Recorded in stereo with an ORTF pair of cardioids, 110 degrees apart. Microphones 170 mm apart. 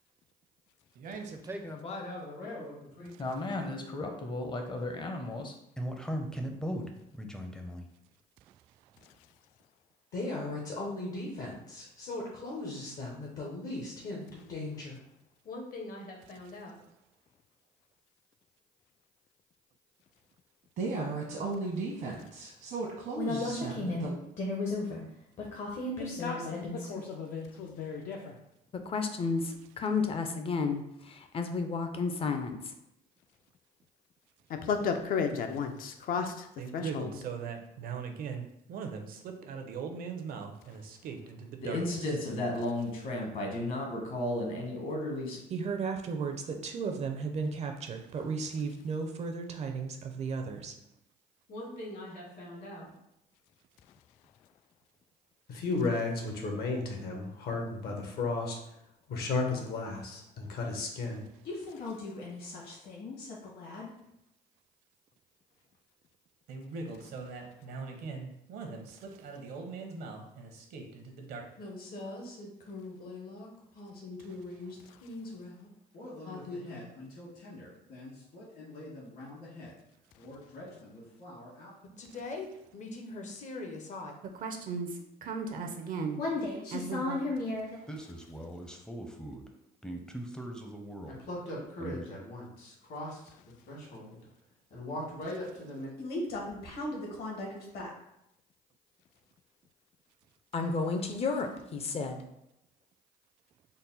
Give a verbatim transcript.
The Yanks have taken a bite out of the railroad between... Now man is corruptible like other animals. And what harm can it bode? Rejoined Emily. They are its only defense, so it closes them at the least hint of danger. One thing I have found out. They are its only defense, so it closes them. When Alyosha came in, dinner was over, but coffee and pursuits had been... The course of events was very different. But questions come to us again as we walk in silence. I plucked up courage at once, crossed the threshold. So that, now and again, one of them slipped out of the old man's mouth and escaped into the darkness. The instance of that lone tramp I do not recall in any orderly... He heard afterwards that two of them had been captured, but received no further tidings of the others. One thing I have found out. The few rags which remained to him, hardened by the frost, were sharp as glass and cut his skin. Do you think I'll do any such thing? Said the lad. They wriggled so that, now and again, one of them slipped out of the old man's mouth and escaped into the dark. No, sir, said Colonel Blaylock, pausing to arrange the queen's round. Boil them with the head until tender, then split and lay them round the head, or dredge them with flour out. But today, meeting her serious eye. The questions come to us again. One day, she saw in her mirror that this as well is full of food, being two-thirds of the world. I plucked up courage at once, crossed the threshold, and walked right up to the men. He leaped up and pounded the Klondike at his back. I'm going to Europe, he said.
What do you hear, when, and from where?
0.9 s a man speaking: 65° right, 0.9 m; by 3.1 s 75° left, 1.9 m
3.2 s a man speaking: 30° left, 0.7 m
5.8 s a man speaking: 5° left, 0.5 m
10.1 s a woman speaking: 60° left, 0.9 m
15.4 s a woman speaking: 55° left, 0.9 m
20.8 s a woman speaking: 60° right, 0.9 m
23.2 s a woman speaking: 45° left, 0.7 m
26.0 s a man speaking: 65° left, 0.6 m
28.7 s a woman speaking: 35° left, 0.5 m
34.5 s a man speaking: 55° left, 0.5 m
36.6 s a man speaking: 60° right, 0.6 m
41.6 s a man speaking: 55° left, 1.2 m
45.5 s a woman speaking: 40° right, 0.5 m
51.5 s a woman speaking: 65° left, 1.9 m
55.5 s a man speaking: 70° left, 1.0 m
61.5 s a woman speaking: 65° left, 1.5 m
66.5 s a man speaking: 70° right, 0.8 m
71.6 s a woman speaking: 65° left, 1.1 m
75.9 s a man speaking: 60° left, 1.8 m
81.8 s a woman speaking: 45° left, 0.7 m
84.2 s a woman speaking: 55° right, 0.5 m
86.2 s a woman speaking: 65° left, 1.6 m
87.9 s a man speaking: 5° left, 0.6 m
91.1 s a man speaking: 70° left, 1.9 m
96.0 s a woman speaking: 65° left, 1.4 m
100.5 s a woman speaking: 35° left, 0.5 m